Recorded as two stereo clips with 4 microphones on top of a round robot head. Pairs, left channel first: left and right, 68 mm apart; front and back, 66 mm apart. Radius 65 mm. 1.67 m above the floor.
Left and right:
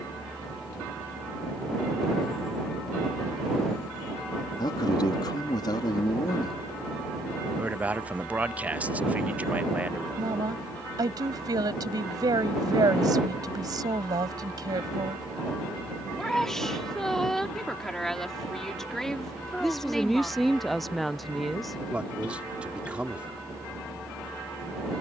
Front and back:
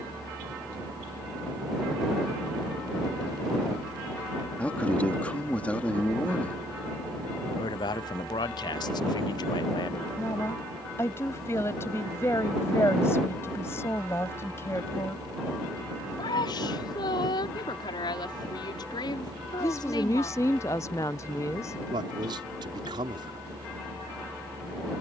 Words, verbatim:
How could it have come without any warning? Heard about it from the broadcasts. Figured you might land. Mama, I do feel it to be very, very sweet to be so loved and cared for. Where's the paper cutter I left for you to grave Pearl's This was a new scene to us mountaineers. What was to become of her?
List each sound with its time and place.
4.6 s a man speaking: 70° left
7.6 s a man speaking: 20° right
10.2 s a woman speaking: 60° right
16.2 s a woman speaking: 5° left
19.6 s a woman speaking: straight ahead
21.9 s a man speaking: 170° right